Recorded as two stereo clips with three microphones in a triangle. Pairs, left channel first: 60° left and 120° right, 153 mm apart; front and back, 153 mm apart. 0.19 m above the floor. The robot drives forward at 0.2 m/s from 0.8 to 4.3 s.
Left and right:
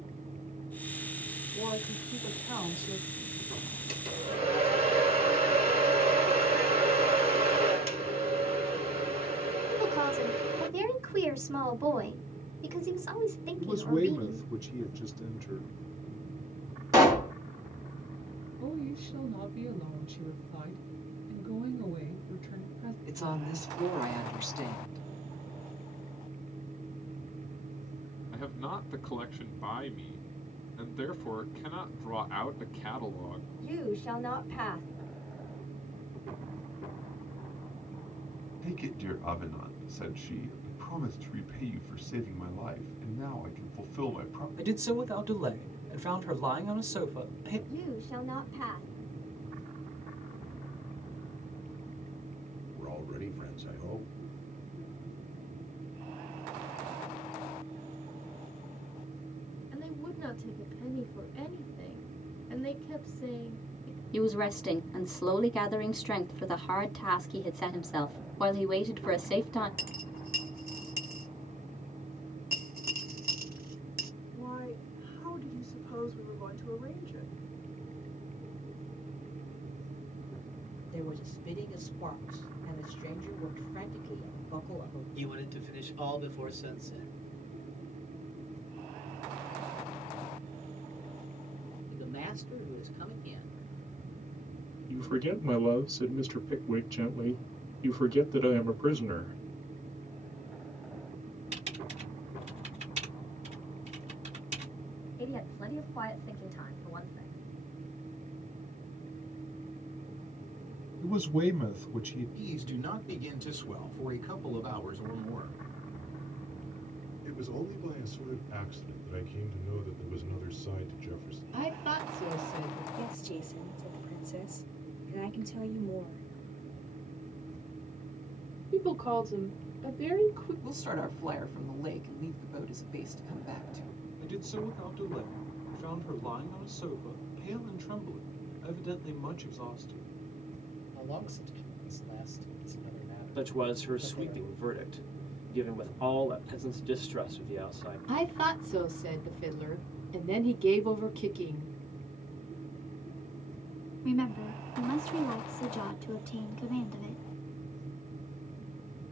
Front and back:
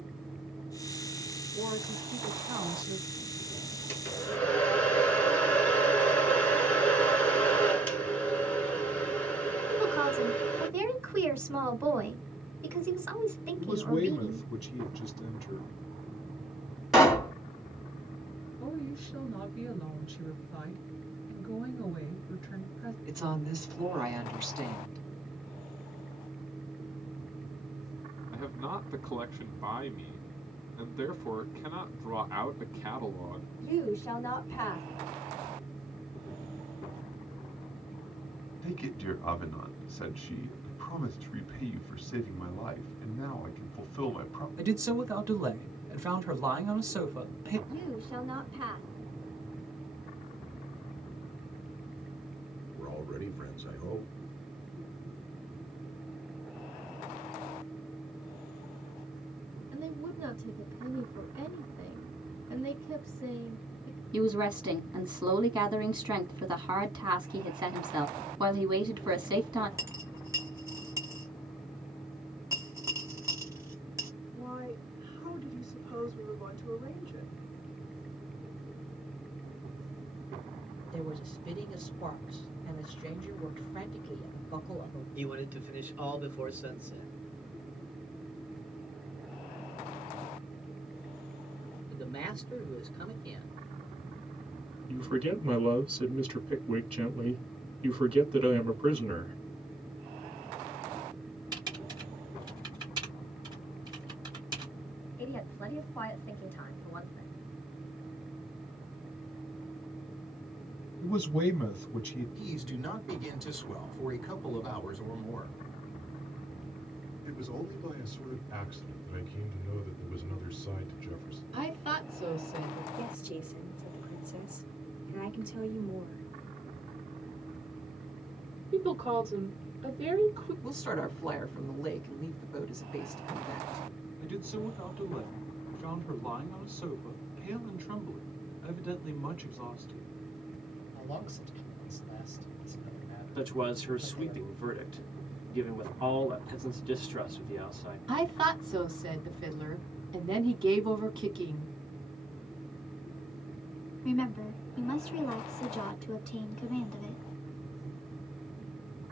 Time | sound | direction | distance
1.6 | a woman speaking | 165° left | 1.0 m
3.9 | a hair dryer | 70° right | 0.9 m
9.7 | a woman speaking | 145° right | 1.0 m
13.6 | a man speaking | 85° right | 1.2 m
16.9 | a pop | 95° right | 1.4 m
18.6 | a woman speaking | 90° right | 2 m
23.1 | a woman speaking | 150° right | 1.4 m
28.3 | a man speaking | 150° left | 1.1 m
33.6 | a woman speaking | 10° right | 1.1 m
38.6 | a man speaking | 80° right | 1.6 m
44.6 | a man speaking | 155° right | 1.0 m
47.7 | a woman speaking | 170° right | 1.2 m
52.8 | a man speaking | 115° right | 2 m
59.7 | a woman speaking | 135° left | 1.2 m
64.1 | a woman speaking | 150° left | 1.3 m
69.8 | a dropped coin | 110° right | 0.7 m
74.3 | a woman speaking | 160° right | 1.5 m
80.9 | a woman speaking | 140° right | 2.5 m
85.2 | a man speaking | 105° right | 1.4 m
91.9 | a man speaking | 120° right | 2.0 m
94.9 | a man speaking | 165° right | 1.2 m
101.5 | typing on a keyboard | 130° right | 1.5 m
105.2 | a woman speaking | 45° left | 1.0 m
111.0 | a man speaking | 60° right | 1.4 m
112.3 | a man speaking | 85° right | 1.9 m
117.2 | a man speaking | 130° right | 2.5 m
121.5 | a woman speaking | 140° right | 1.8 m
123.0 | a woman speaking | 100° right | 1.6 m
128.7 | a woman speaking | 145° right | 2.5 m
130.6 | a woman speaking | 80° right | 1.4 m
134.2 | a man speaking | 115° right | 1.7 m
140.9 | a man speaking | 150° right | 1.9 m
143.3 | a man speaking | 150° right | 1.4 m
148.1 | a woman speaking | 140° right | 1.3 m
154.0 | a woman speaking | 80° right | 1.1 m